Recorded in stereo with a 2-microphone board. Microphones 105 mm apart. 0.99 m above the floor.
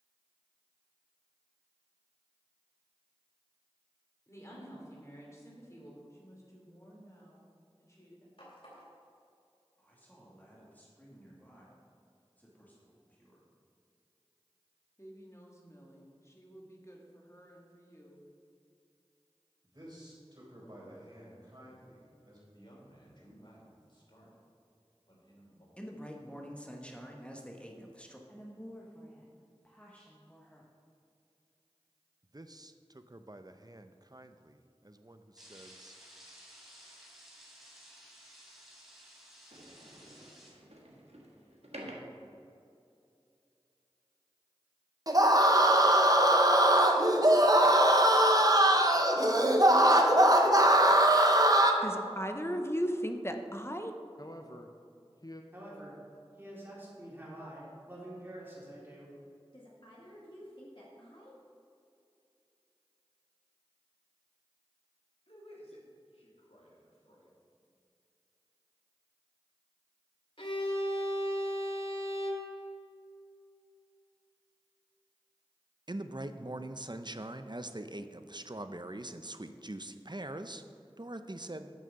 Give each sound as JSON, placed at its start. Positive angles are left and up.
{"t": 4.3, "sound": "a woman speaking", "side_deg": 25, "distance_m": 2.5}
{"t": 6.1, "sound": "a woman speaking", "side_deg": 30, "distance_m": 3.0}
{"t": 8.4, "sound": "a running tap", "side_deg": 55, "distance_m": 3.5}
{"t": 9.8, "sound": "a man speaking", "side_deg": 15, "distance_m": 2.5}
{"t": 15.0, "sound": "a woman speaking", "side_deg": 25, "distance_m": 1.6}
{"t": 19.6, "sound": "a man speaking", "side_deg": -40, "distance_m": 3.5}
{"t": 22.5, "sound": "a man speaking", "side_deg": 50, "distance_m": 3.0}
{"t": 25.8, "sound": "a man speaking", "side_deg": 10, "distance_m": 1.0}
{"t": 28.3, "sound": "a woman speaking", "side_deg": 15, "distance_m": 1.0}
{"t": 32.2, "sound": "a man speaking", "side_deg": -40, "distance_m": 0.5}
{"t": 35.4, "sound": "frying", "side_deg": -5, "distance_m": 2.5}
{"t": 39.5, "sound": "a sliding door", "side_deg": -80, "distance_m": 1.4}
{"t": 45.1, "sound": "a scream", "side_deg": -35, "distance_m": 1.0}
{"t": 51.8, "sound": "a woman speaking", "side_deg": 25, "distance_m": 0.6}
{"t": 54.2, "sound": "a man speaking", "side_deg": 40, "distance_m": 0.6}
{"t": 55.5, "sound": "a man speaking", "side_deg": -20, "distance_m": 3.5}
{"t": 59.5, "sound": "a woman speaking", "side_deg": 55, "distance_m": 1.8}
{"t": 65.3, "sound": "a man speaking", "side_deg": 70, "distance_m": 2.5}
{"t": 70.4, "sound": "a violin", "side_deg": 60, "distance_m": 1.4}
{"t": 75.9, "sound": "a man speaking", "side_deg": -45, "distance_m": 0.5}